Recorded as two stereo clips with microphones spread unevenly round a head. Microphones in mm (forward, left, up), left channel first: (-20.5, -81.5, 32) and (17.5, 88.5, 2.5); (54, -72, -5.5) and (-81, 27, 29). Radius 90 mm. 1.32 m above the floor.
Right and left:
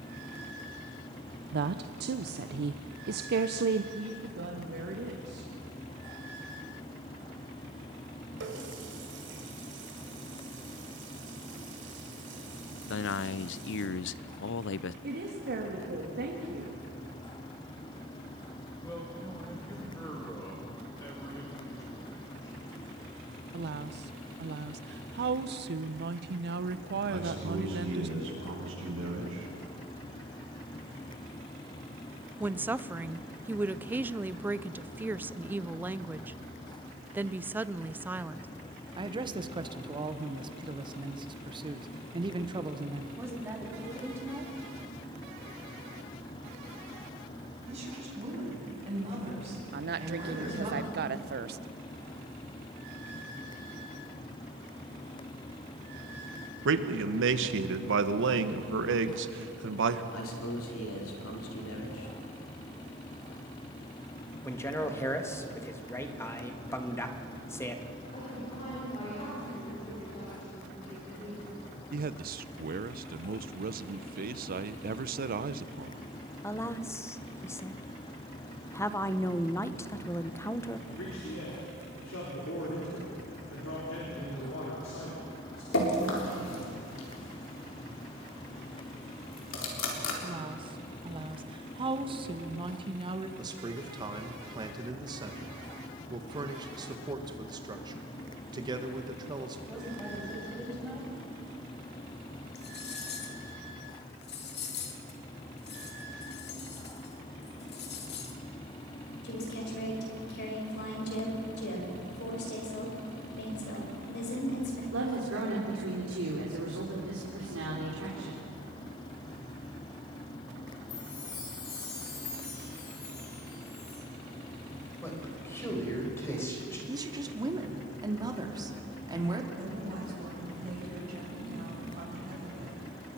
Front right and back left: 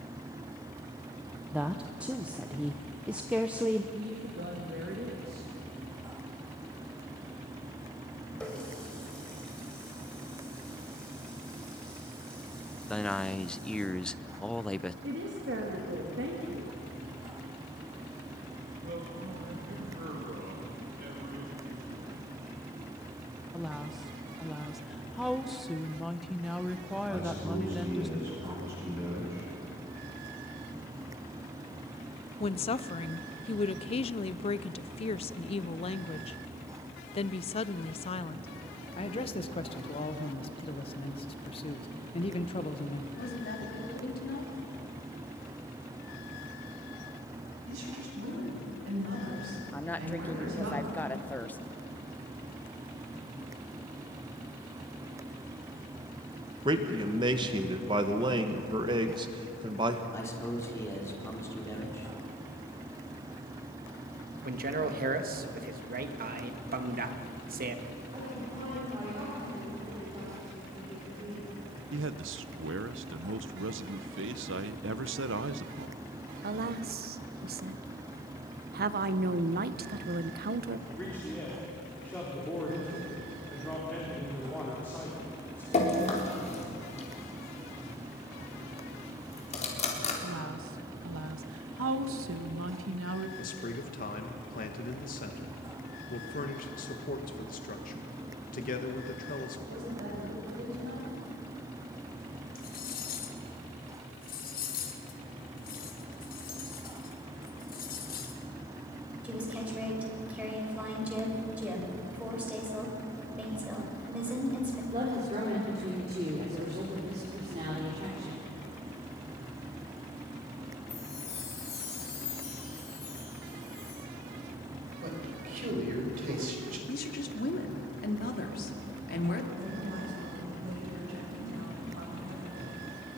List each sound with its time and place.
1.5 s a woman speaking: 55° left, 0.7 m
3.9 s a woman speaking: 105° left, 2.0 m
8.4 s a running tap: 55° left, 3.5 m
12.9 s a man speaking: 115° right, 0.6 m
15.0 s a woman speaking: 110° left, 2 m
18.8 s a man speaking: 175° right, 2.5 m
23.5 s a woman speaking: 55° left, 0.9 m
27.1 s a man speaking: 70° left, 8.5 m
32.4 s a woman speaking: 5° left, 0.6 m
39.0 s a man speaking: 20° left, 1.2 m
43.2 s a woman speaking: straight ahead, 3.5 m
47.6 s a woman speaking: 140° left, 8.5 m
49.7 s a woman speaking: 45° left, 0.8 m
56.6 s a man speaking: 75° left, 1.4 m
60.1 s a man speaking: 110° right, 4 m
64.4 s a man speaking: straight behind, 1.7 m
68.1 s a woman speaking: 155° right, 8 m
71.9 s a man speaking: 115° left, 0.7 m
76.4 s a woman speaking: straight behind, 0.9 m
80.9 s a man speaking: 115° right, 4.5 m
85.7 s dripping: 85° right, 4 m
90.2 s a woman speaking: 140° left, 1.5 m
93.4 s a man speaking: 10° left, 1.3 m
99.7 s a woman speaking: 165° left, 9.5 m
102.5 s cutlery clinking: 75° right, 2.5 m
109.2 s a woman speaking: 135° right, 6.5 m
114.9 s a woman speaking: 85° left, 3 m
120.9 s a chime: 65° right, 8.5 m
125.0 s a man speaking: straight behind, 5 m
126.9 s a woman speaking: 5° left, 2.5 m
129.6 s a woman speaking: 120° left, 8 m